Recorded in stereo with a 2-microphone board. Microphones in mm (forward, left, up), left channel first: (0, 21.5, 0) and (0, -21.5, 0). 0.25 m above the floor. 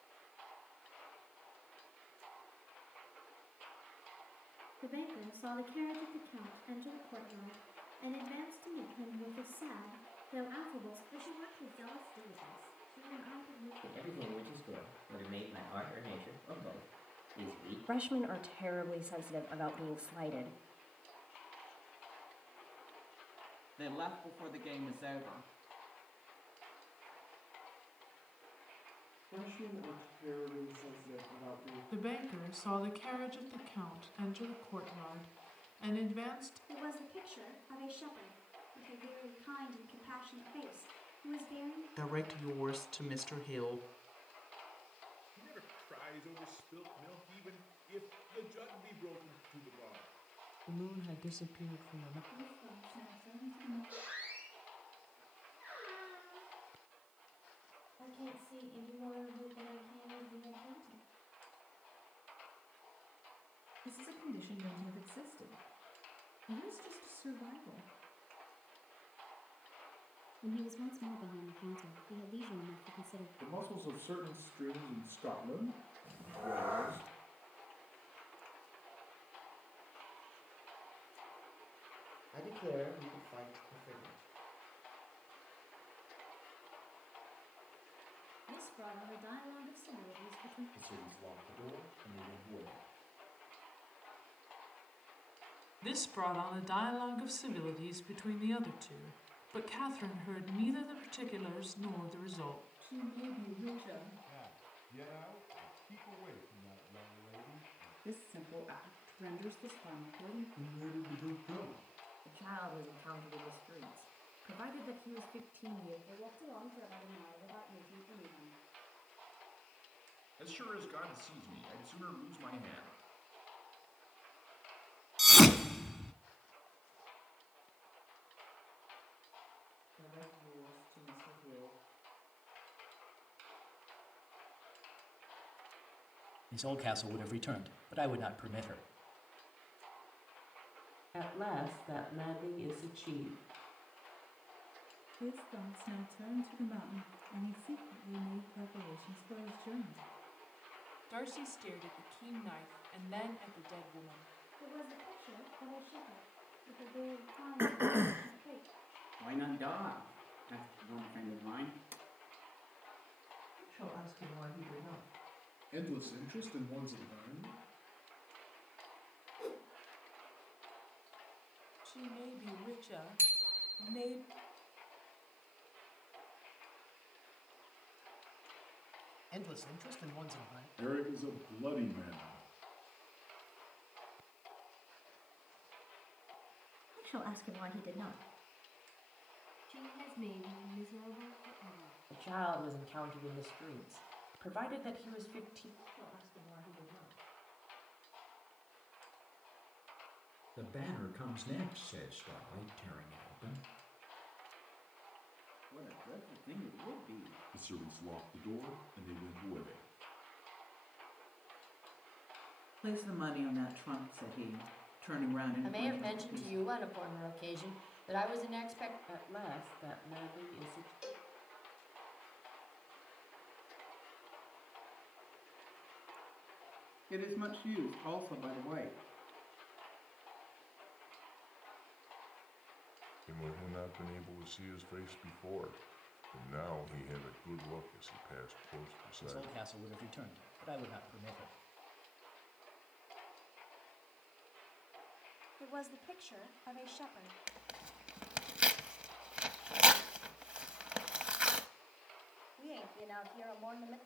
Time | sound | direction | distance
4.8 | a woman speaking | 55° right (ahead or behind) | 4 m
11.1 | a woman speaking | 10° left (ahead or behind) | 3.5 m
13.8 | a man speaking | 45° right (ahead or behind) | 4 m
17.9 | a woman speaking | 25° right (ahead or behind) | 1.1 m
23.8 | a woman speaking | 30° right (ahead or behind) | 1.4 m
29.3 | a woman speaking | 55° right (ahead or behind) | 7 m
31.9 | a woman speaking | 5° right (ahead or behind) | 2.5 m
36.7 | a woman speaking | 25° right (ahead or behind) | 3.5 m
42.0 | a woman speaking | centre (ahead or behind) | 1.5 m
45.4 | a man speaking | 20° right (ahead or behind) | 3 m
50.7 | a woman speaking | 10° left (ahead or behind) | 0.9 m
52.3 | a woman speaking | 25° right (ahead or behind) | 4.5 m
53.9 | a squeak | 30° right (ahead or behind) | 8 m
58.0 | a woman speaking | 10° right (ahead or behind) | 8.5 m
63.9 | a woman speaking | 60° right (ahead or behind) | 3.5 m
70.4 | a woman speaking | 10° left (ahead or behind) | 3 m
73.4 | a man speaking | 70° right (ahead or behind) | 4.5 m
76.0 | a cat meowing | 55° right (ahead or behind) | 3 m
82.3 | a man speaking | 10° right (ahead or behind) | 4 m
88.5 | a woman speaking | 70° right (ahead or behind) | 4.5 m
90.8 | a man speaking | 40° right (ahead or behind) | 4.5 m
95.8 | a woman speaking | centre (ahead or behind) | 1.5 m
102.8 | a woman speaking | 35° right (ahead or behind) | 4.5 m
104.3 | a man speaking | 10° left (ahead or behind) | 1.8 m
108.0 | a woman speaking | 70° right (ahead or behind) | 4 m
110.6 | a man speaking | centre (ahead or behind) | 9 m
112.2 | a woman speaking | 50° right (ahead or behind) | 2.5 m
116.1 | a woman speaking | 45° right (ahead or behind) | 4.5 m
120.4 | a man speaking | 10° right (ahead or behind) | 3.5 m
125.2 | a thud | centre (ahead or behind) | 0.6 m
130.0 | a woman speaking | 65° right (ahead or behind) | 4.5 m
136.5 | a man speaking | 10° right (ahead or behind) | 1.1 m
141.1 | a woman speaking | 10° right (ahead or behind) | 1.8 m
145.2 | a woman speaking | 60° right (ahead or behind) | 3 m
151.1 | a woman speaking | centre (ahead or behind) | 1.0 m
154.6 | a woman speaking | 50° right (ahead or behind) | 7 m
157.6 | throat clearing | 75° right (ahead or behind) | 1.4 m
159.2 | a man speaking | 55° right (ahead or behind) | 4.5 m
161.9 | a drawer | 55° right (ahead or behind) | 1.4 m
163.6 | a woman speaking | 5° right (ahead or behind) | 8.5 m
165.7 | a man speaking | 50° right (ahead or behind) | 4 m
169.4 | a whoosh | centre (ahead or behind) | 1.2 m
171.8 | a woman speaking | 5° left (ahead or behind) | 0.9 m
173.2 | a bicycle bell | 65° right (ahead or behind) | 2 m
179.3 | a man speaking | 20° left (ahead or behind) | 1.2 m
180.8 | a man speaking | 30° right (ahead or behind) | 2.5 m
187.0 | a woman speaking | 45° right (ahead or behind) | 2 m
189.7 | a woman speaking | 5° left (ahead or behind) | 2.5 m
192.1 | a woman speaking | 10° right (ahead or behind) | 1.3 m
195.8 | a woman speaking | 25° right (ahead or behind) | 8 m
200.6 | a man speaking | 10° right (ahead or behind) | 3 m
205.7 | a man speaking | 45° right (ahead or behind) | 2.5 m
207.5 | a man speaking | 40° right (ahead or behind) | 2.5 m
212.8 | a woman speaking | 45° right (ahead or behind) | 3 m
215.6 | a woman speaking | 5° right (ahead or behind) | 1.6 m
219.1 | a woman speaking | 5° right (ahead or behind) | 1.2 m
221.0 | a cowbell | 20° right (ahead or behind) | 1.4 m
227.1 | a woman speaking | 35° right (ahead or behind) | 2 m
233.3 | a man speaking | 15° left (ahead or behind) | 0.9 m
239.2 | a man speaking | 15° right (ahead or behind) | 1.1 m
245.6 | a woman speaking | 5° right (ahead or behind) | 1.2 m
247.5 | tearing paper | 25° right (ahead or behind) | 0.5 m
252.6 | a woman speaking | 5° right (ahead or behind) | 1.3 m